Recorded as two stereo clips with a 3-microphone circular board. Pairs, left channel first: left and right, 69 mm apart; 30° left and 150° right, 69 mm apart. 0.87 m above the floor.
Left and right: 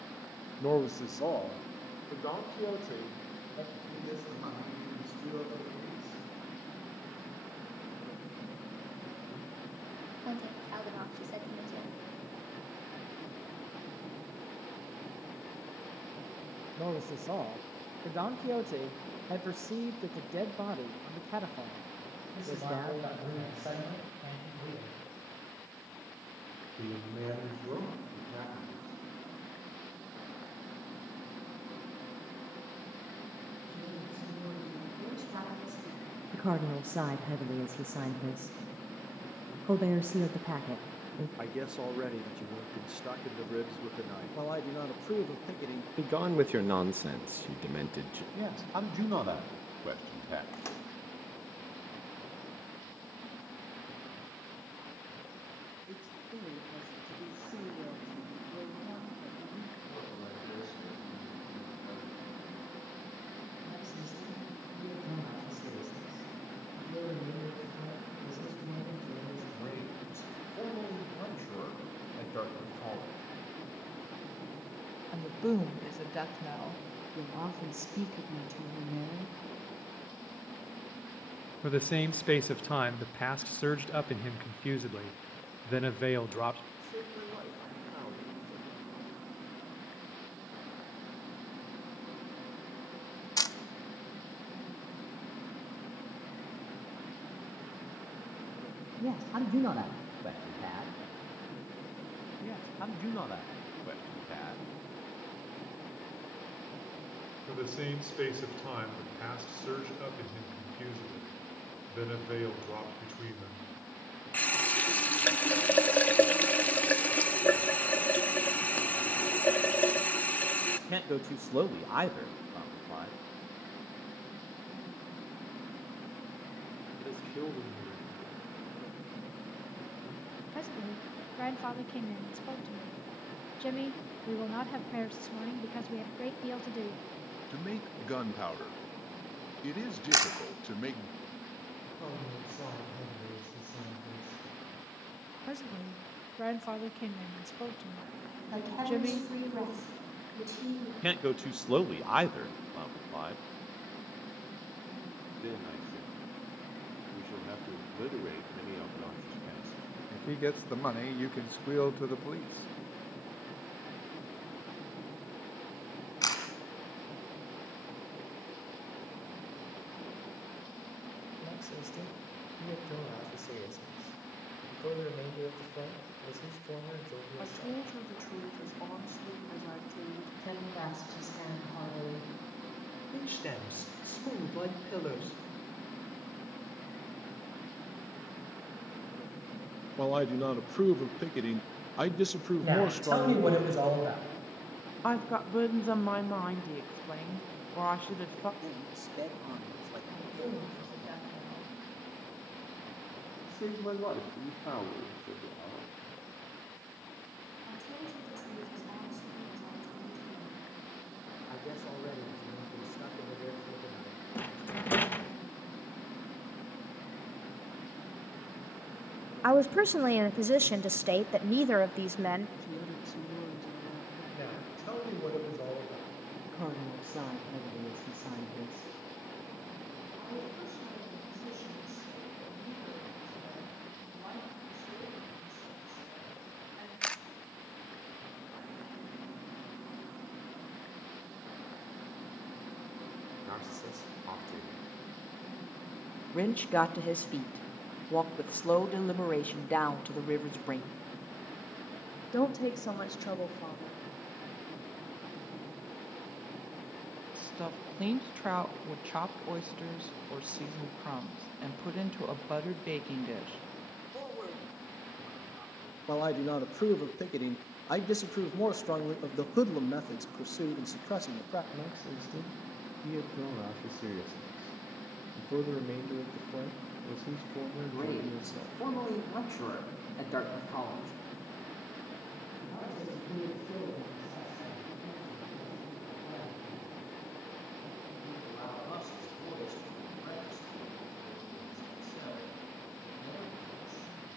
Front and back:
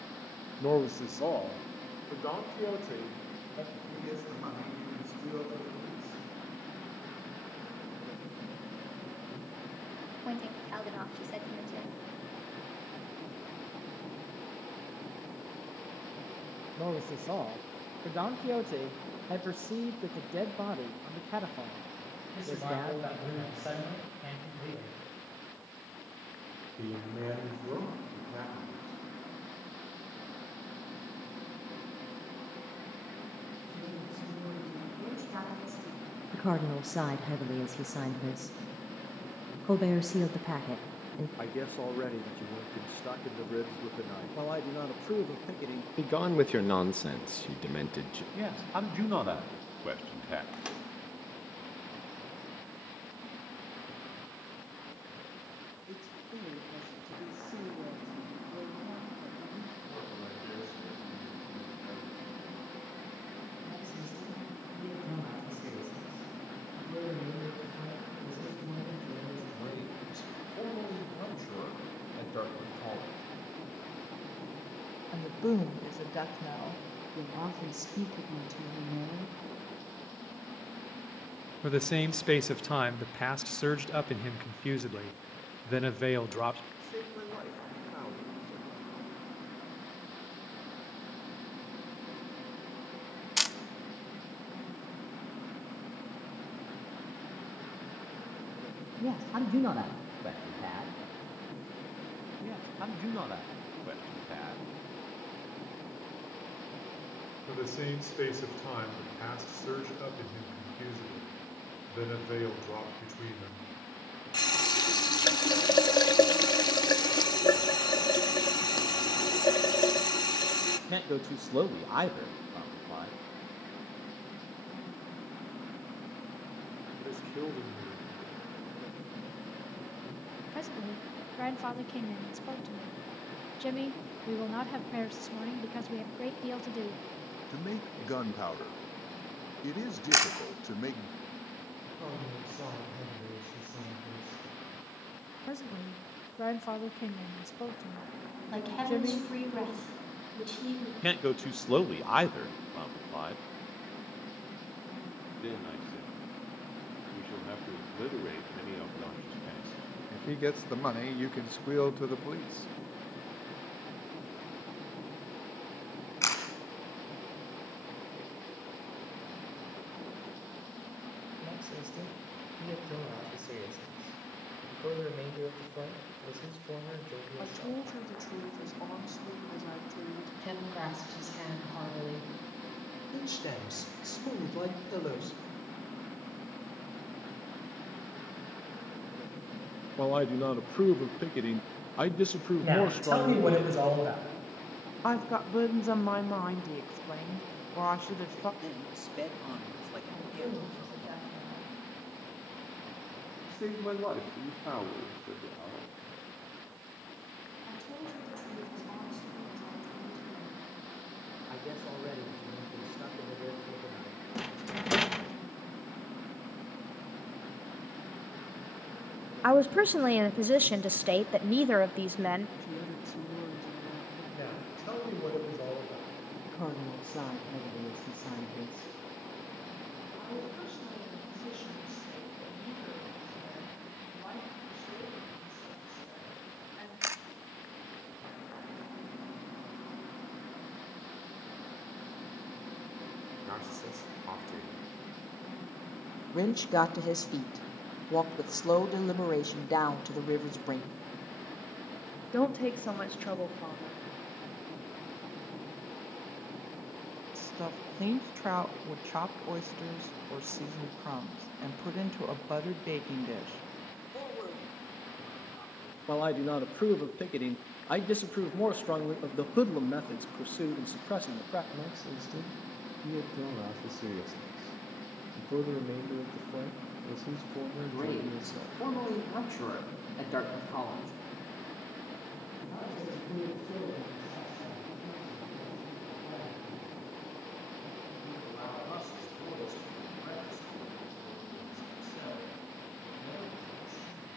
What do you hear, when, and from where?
0.6 s a man speaking: 55° left, 0.7 m; by 3.6 s 75° left, 4 m
3.7 s a man speaking: 105° right, 8 m
10.2 s a woman speaking: 75° right, 1.9 m
16.8 s a man speaking: 110° right, 0.7 m
22.4 s a man speaking: 65° right, 5.5 m
26.8 s a man speaking: 110° right, 3.5 m
33.7 s a woman speaking: 160° right, 5.5 m
35.0 s a woman speaking: 100° right, 7.5 m
36.3 s a woman speaking: 60° right, 0.9 m
41.4 s a man speaking: 20° right, 0.8 m
44.4 s a man speaking: 65° left, 0.7 m
46.0 s a man speaking: 35° right, 0.6 m
48.3 s a man speaking: 85° right, 1.4 m
50.5 s a microwave: 135° left, 1.8 m
55.9 s a woman speaking: 155° right, 1.5 m
59.8 s a man speaking: 75° left, 5.5 m
63.6 s a man speaking: 90° right, 9 m
69.5 s a man speaking: 40° left, 4.5 m
75.1 s a woman speaking: 10° left, 1.2 m
77.2 s a woman speaking: 135° right, 1.2 m
81.6 s a man speaking: 95° left, 0.6 m
86.8 s a man speaking: 60° right, 2.5 m
93.4 s a camera shutter: 120° left, 0.5 m
99.0 s a man speaking: 115° right, 1.4 m
102.4 s a man speaking: 150° left, 0.8 m
107.5 s a man speaking: 20° right, 3 m
114.3 s a running tap: 25° left, 0.7 m
120.9 s a man speaking: 140° right, 0.6 m
127.0 s a man speaking: 160° left, 2 m
130.5 s a woman speaking: 105° left, 0.7 m
137.5 s a man speaking: 20° left, 0.6 m
140.1 s a camera shutter: 115° right, 1.7 m
141.9 s a woman speaking: 150° left, 4 m
145.5 s a woman speaking: straight ahead, 1.1 m
148.5 s a woman speaking: 50° right, 5.5 m
151.0 s a man speaking: 35° right, 0.6 m
155.4 s a man speaking: 40° right, 2 m
160.1 s a man speaking: 75° left, 0.5 m
166.2 s a camera shutter: 70° left, 2 m
171.4 s a man speaking: 135° left, 3 m
177.4 s a woman speaking: 40° left, 1.9 m
180.4 s a woman speaking: 120° left, 3.5 m
183.1 s a man speaking: 30° left, 3 m
190.0 s a man speaking: straight ahead, 0.6 m
192.6 s a woman speaking: 115° right, 4 m
195.0 s a woman speaking: 45° left, 1.0 m
198.6 s a man speaking: 70° right, 1.8 m
200.1 s a woman speaking: 145° right, 4.5 m
203.4 s a man speaking: 105° left, 1.7 m
207.7 s a woman speaking: 50° right, 6 m
211.5 s a man speaking: 135° left, 3.5 m
214.3 s a rattle: 130° left, 0.5 m
219.4 s a woman speaking: 110° right, 0.5 m
222.6 s a woman speaking: 70° left, 1.2 m
224.3 s a woman speaking: 55° left, 3.5 m
226.5 s a woman speaking: 35° right, 1.3 m
230.2 s a woman speaking: 45° right, 7 m
237.0 s a camera shutter: 165° left, 0.6 m
243.4 s a man speaking: 110° right, 2.5 m
246.3 s a woman speaking: 25° left, 0.8 m
252.3 s a woman speaking: 95° left, 1.3 m
257.4 s a woman speaking: 150° right, 0.7 m
264.1 s a man speaking: 5° right, 3 m
266.1 s a man speaking: 90° left, 1.0 m
271.7 s a man speaking: 155° right, 1.0 m
277.9 s a man speaking: 60° left, 3 m
282.7 s a man speaking: 45° left, 7 m
288.2 s a man speaking: 55° left, 7.5 m